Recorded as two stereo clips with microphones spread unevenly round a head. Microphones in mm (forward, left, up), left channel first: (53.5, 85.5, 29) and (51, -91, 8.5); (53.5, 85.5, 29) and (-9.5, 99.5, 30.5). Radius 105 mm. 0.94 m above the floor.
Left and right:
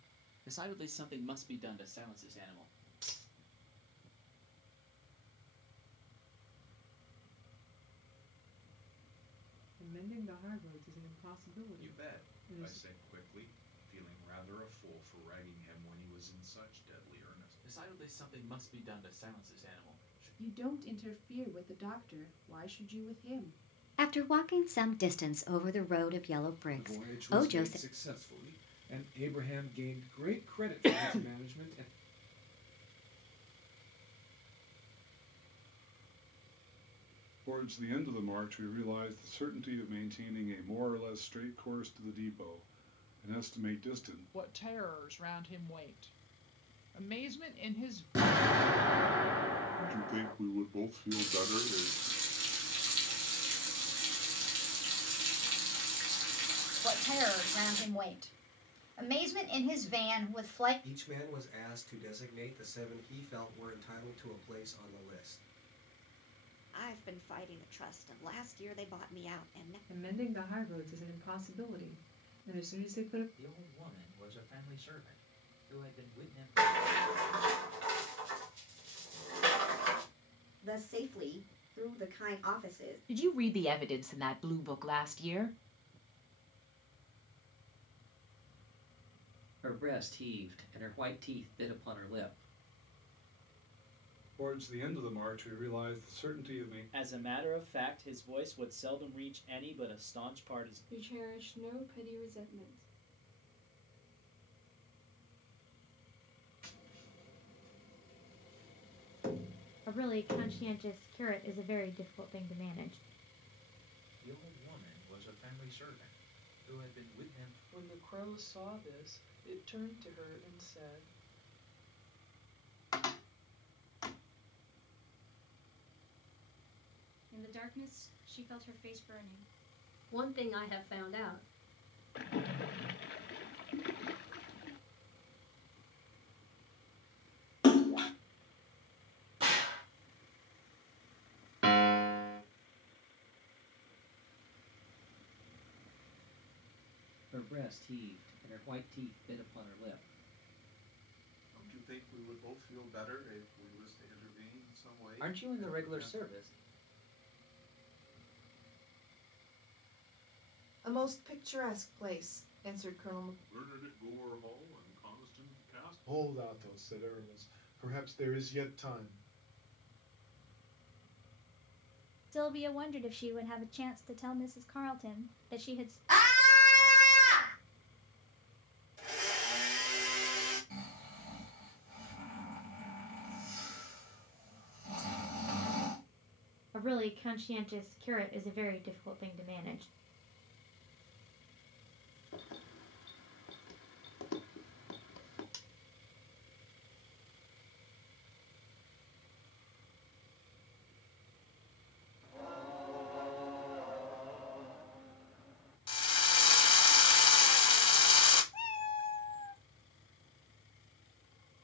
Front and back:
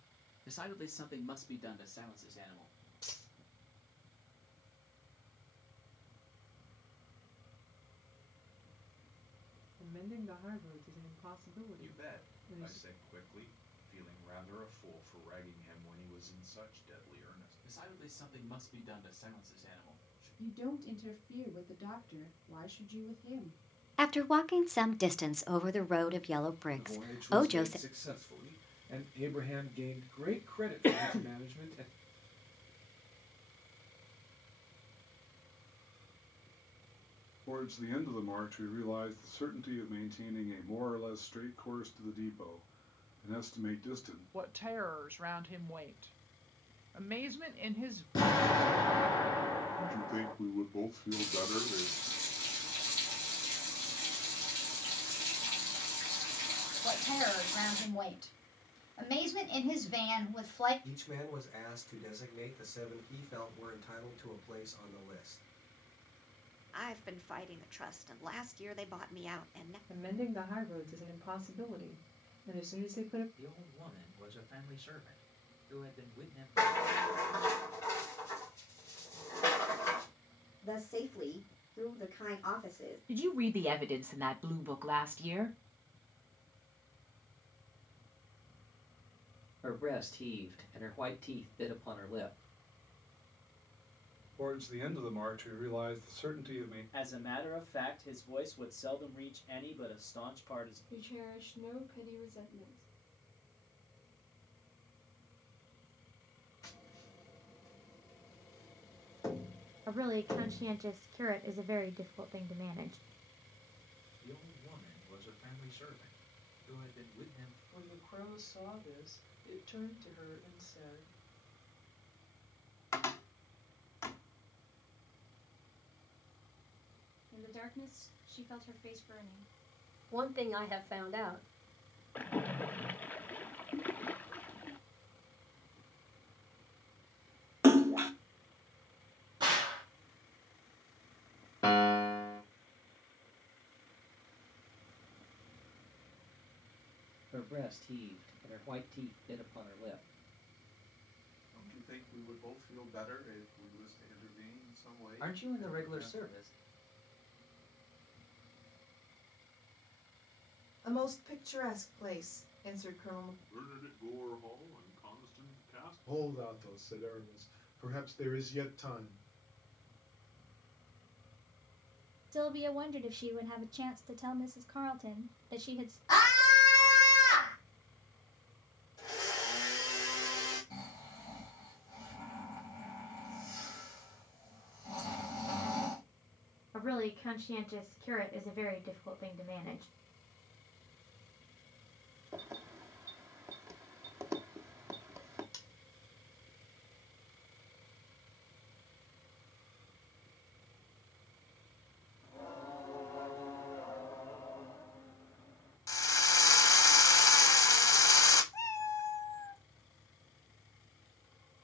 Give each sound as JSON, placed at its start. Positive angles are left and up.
{"t": 0.5, "sound": "a man speaking", "azimuth_deg": -75, "distance_m": 0.5}
{"t": 3.0, "sound": "a dropped coin", "azimuth_deg": -80, "distance_m": 2.5}
{"t": 9.8, "sound": "a woman speaking", "azimuth_deg": -125, "distance_m": 1.3}
{"t": 11.8, "sound": "a man speaking", "azimuth_deg": -90, "distance_m": 2.0}
{"t": 17.6, "sound": "a man speaking", "azimuth_deg": -30, "distance_m": 2.5}
{"t": 20.4, "sound": "a woman speaking", "azimuth_deg": -10, "distance_m": 2.0}
{"t": 24.0, "sound": "a woman speaking", "azimuth_deg": 70, "distance_m": 0.7}
{"t": 26.8, "sound": "a man speaking", "azimuth_deg": -135, "distance_m": 1.1}
{"t": 30.8, "sound": "a cough", "azimuth_deg": -20, "distance_m": 0.6}
{"t": 37.5, "sound": "a man speaking", "azimuth_deg": -55, "distance_m": 1.2}
{"t": 44.3, "sound": "a woman speaking", "azimuth_deg": 130, "distance_m": 0.6}
{"t": 48.1, "sound": "an explosion", "azimuth_deg": -15, "distance_m": 2.5}
{"t": 49.7, "sound": "a man speaking", "azimuth_deg": -40, "distance_m": 1.6}
{"t": 51.1, "sound": "a running tap", "azimuth_deg": -125, "distance_m": 0.9}
{"t": 56.8, "sound": "a woman speaking", "azimuth_deg": -20, "distance_m": 1.9}
{"t": 60.8, "sound": "a man speaking", "azimuth_deg": -70, "distance_m": 3.0}
{"t": 66.7, "sound": "a woman speaking", "azimuth_deg": 90, "distance_m": 0.9}
{"t": 69.9, "sound": "a woman speaking", "azimuth_deg": -130, "distance_m": 1.7}
{"t": 73.3, "sound": "a man speaking", "azimuth_deg": -160, "distance_m": 1.9}
{"t": 76.6, "sound": "a rattle", "azimuth_deg": -80, "distance_m": 1.6}
{"t": 80.6, "sound": "a woman speaking", "azimuth_deg": -75, "distance_m": 1.8}
{"t": 83.1, "sound": "a woman speaking", "azimuth_deg": -165, "distance_m": 0.9}
{"t": 89.6, "sound": "a man speaking", "azimuth_deg": -90, "distance_m": 1.7}
{"t": 94.4, "sound": "a man speaking", "azimuth_deg": -145, "distance_m": 2.0}
{"t": 96.9, "sound": "a man speaking", "azimuth_deg": -45, "distance_m": 1.3}
{"t": 100.9, "sound": "a woman speaking", "azimuth_deg": -35, "distance_m": 2.0}
{"t": 106.6, "sound": "tapping", "azimuth_deg": -60, "distance_m": 2.5}
{"t": 109.9, "sound": "a woman speaking", "azimuth_deg": 150, "distance_m": 0.6}
{"t": 114.2, "sound": "a man speaking", "azimuth_deg": -65, "distance_m": 2.5}
{"t": 117.7, "sound": "a woman speaking", "azimuth_deg": -30, "distance_m": 2.0}
{"t": 122.9, "sound": "a cupboard door", "azimuth_deg": 30, "distance_m": 0.6}
{"t": 127.3, "sound": "a woman speaking", "azimuth_deg": -60, "distance_m": 1.7}
{"t": 130.1, "sound": "a woman speaking", "azimuth_deg": 120, "distance_m": 1.2}
{"t": 132.2, "sound": "a splash", "azimuth_deg": 55, "distance_m": 0.5}
{"t": 137.6, "sound": "a splash", "azimuth_deg": 150, "distance_m": 0.6}
{"t": 139.4, "sound": "a gunshot", "azimuth_deg": -155, "distance_m": 1.0}
{"t": 141.6, "sound": "a piano", "azimuth_deg": -70, "distance_m": 1.6}
{"t": 147.3, "sound": "a man speaking", "azimuth_deg": -145, "distance_m": 1.3}
{"t": 151.5, "sound": "a man speaking", "azimuth_deg": -80, "distance_m": 2.5}
{"t": 155.2, "sound": "a man speaking", "azimuth_deg": -30, "distance_m": 1.9}
{"t": 160.8, "sound": "a woman speaking", "azimuth_deg": -30, "distance_m": 2.0}
{"t": 163.4, "sound": "a man speaking", "azimuth_deg": -80, "distance_m": 3.0}
{"t": 166.1, "sound": "a man speaking", "azimuth_deg": -70, "distance_m": 3.0}
{"t": 172.3, "sound": "a woman speaking", "azimuth_deg": 180, "distance_m": 0.8}
{"t": 176.1, "sound": "a scream", "azimuth_deg": -50, "distance_m": 2.5}
{"t": 179.0, "sound": "a blender", "azimuth_deg": -45, "distance_m": 2.0}
{"t": 180.7, "sound": "snoring", "azimuth_deg": -50, "distance_m": 2.5}
{"t": 186.7, "sound": "a woman speaking", "azimuth_deg": -50, "distance_m": 1.2}
{"t": 192.3, "sound": "keys jangling", "azimuth_deg": 115, "distance_m": 0.9}
{"t": 195.5, "sound": "scissors", "azimuth_deg": -20, "distance_m": 1.5}
{"t": 202.2, "sound": "singing", "azimuth_deg": 0, "distance_m": 0.7}
{"t": 205.9, "sound": "a drill", "azimuth_deg": 25, "distance_m": 0.9}
{"t": 208.5, "sound": "a cat meowing", "azimuth_deg": 35, "distance_m": 0.5}